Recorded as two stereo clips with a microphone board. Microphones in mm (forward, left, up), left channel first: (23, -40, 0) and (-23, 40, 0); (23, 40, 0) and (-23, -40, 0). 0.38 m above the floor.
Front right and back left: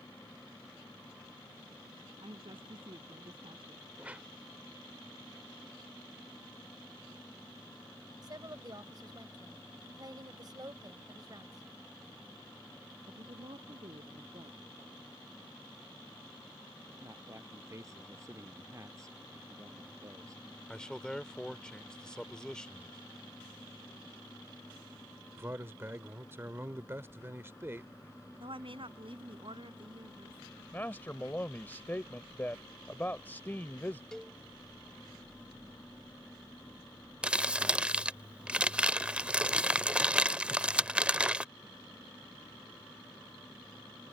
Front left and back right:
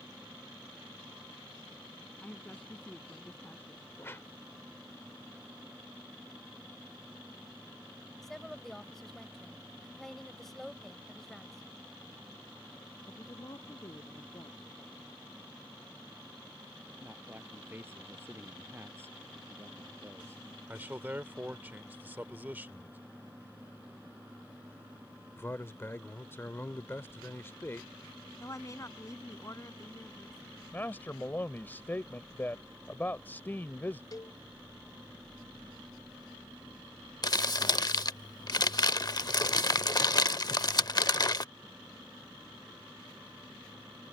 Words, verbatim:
I'm just visiting this house. Several of the officers went to him, complaining of the slow pace of his ransom. But he did not believe in his death. Not blacking faces or sitting in hats, if you don't like those. I shall therefore change the supposition. Varda's banknotes are among the best of any state. Though I may not believe in the order of the universe. Master Maloney's statement that about Steen visiting.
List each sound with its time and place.
2.2 s a woman speaking: 130° left
4.0 s a whoosh: 70° left
8.2 s a woman speaking: 145° left
13.1 s a woman speaking: 100° left
17.0 s a man speaking: 175° left
20.7 s a man speaking: 125° right
25.4 s a man speaking: 90° left
28.4 s a woman speaking: 115° left
30.7 s a man speaking: straight ahead
34.1 s a cowbell: 20° left
37.2 s crumpling: 50° left